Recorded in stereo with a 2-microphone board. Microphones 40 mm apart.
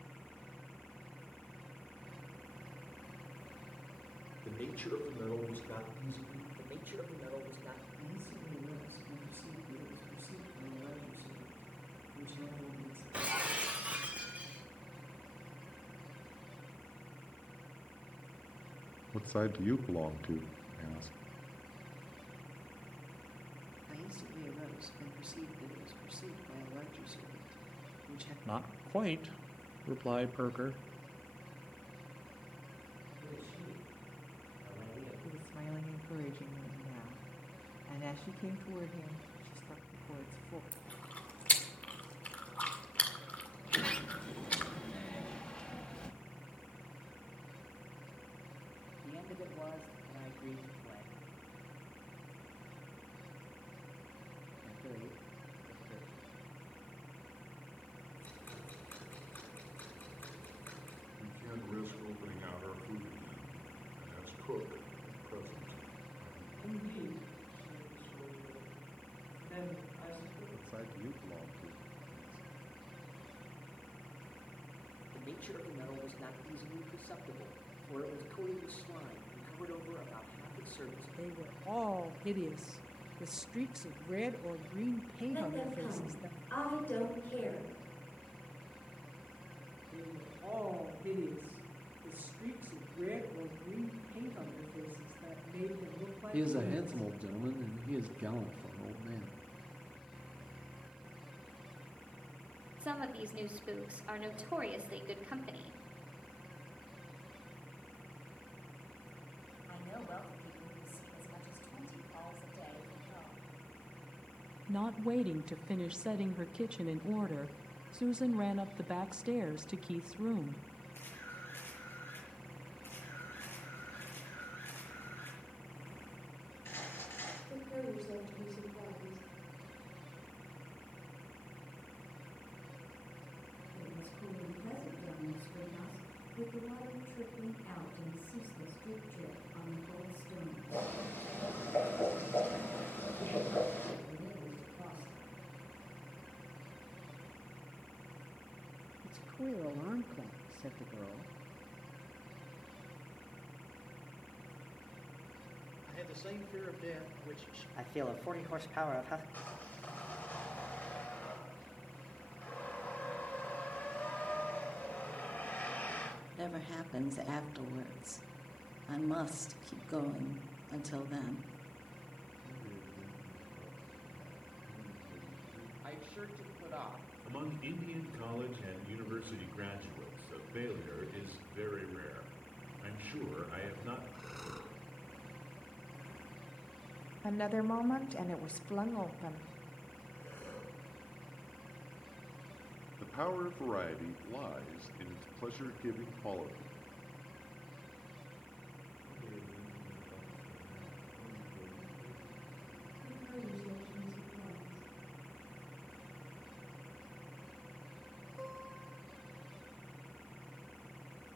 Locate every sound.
4.5 s a man speaking: 35° left (ahead or behind), 2 m; by 6.5 s 65° left (ahead or behind), 3.5 m
6.6 s a man speaking: 55° right (ahead or behind), 1.9 m
8.0 s a man speaking: 80° right, 6.5 m
13.1 s breaking glass: 40° right (ahead or behind), 2.5 m
19.1 s a man speaking: 40° left (ahead or behind), 0.6 m
23.9 s a man speaking: 30° right (ahead or behind), 1.6 m
28.4 s a man speaking: 20° right (ahead or behind), 0.5 m
33.2 s a man speaking: 80° right, 5.5 m
35.2 s a woman speaking: 45° left (ahead or behind), 0.7 m
40.7 s chewing: 40° left (ahead or behind), 2 m
43.6 s a sliding door: 25° left (ahead or behind), 0.9 m
49.0 s a man speaking: 45° left (ahead or behind), 1.5 m
54.6 s a man speaking: 25° right (ahead or behind), 1.0 m
58.2 s ticking: 65° left (ahead or behind), 10 m
61.2 s a man speaking: 70° right (ahead or behind), 2.5 m
66.6 s a woman speaking: 55° left (ahead or behind), 5.5 m
70.5 s a man speaking: 35° right (ahead or behind), 0.9 m
75.1 s a man speaking: 45° left (ahead or behind), 1.9 m
81.2 s a woman speaking: 15° right (ahead or behind), 0.6 m
85.3 s a woman speaking: 50° left (ahead or behind), 8 m
89.9 s a woman speaking: 55° right (ahead or behind), 1.7 m
96.3 s a man speaking: 35° right (ahead or behind), 1.1 m
102.8 s a woman speaking: 35° right (ahead or behind), 1.5 m
109.7 s a woman speaking: 75° left (ahead or behind), 3.5 m
114.7 s a woman speaking: 25° right (ahead or behind), 0.6 m
121.0 s a camera shutter: 85° left, 6.5 m
127.5 s a woman speaking: 20° left (ahead or behind), 3.5 m
133.7 s a woman speaking: 55° left (ahead or behind), 5.5 m
140.7 s boiling: 70° left (ahead or behind), 9.5 m
144.0 s a man speaking: 45° right (ahead or behind), 6 m
149.0 s a man speaking: 30° right (ahead or behind), 0.6 m
155.8 s a man speaking: 25° left (ahead or behind), 1.8 m
157.8 s a man speaking: 5° left (ahead or behind), 1.1 m
159.3 s sawing: 50° left (ahead or behind), 4 m
166.3 s a woman speaking: 5° right (ahead or behind), 1.0 m
172.4 s a man speaking: 60° left (ahead or behind), 4 m
175.8 s a woman speaking: 40° right (ahead or behind), 1.7 m
177.2 s a man speaking: 45° right (ahead or behind), 1.9 m
184.1 s breathing: centre (ahead or behind), 1.1 m
187.2 s a woman speaking: 35° left (ahead or behind), 0.6 m
190.2 s breathing: 80° left, 9.5 m
193.0 s a man speaking: 35° left (ahead or behind), 1.0 m
199.1 s a man speaking: 55° left (ahead or behind), 3 m
203.0 s a woman speaking: 25° right (ahead or behind), 6.5 m
208.4 s a guitar: 10° right (ahead or behind), 3 m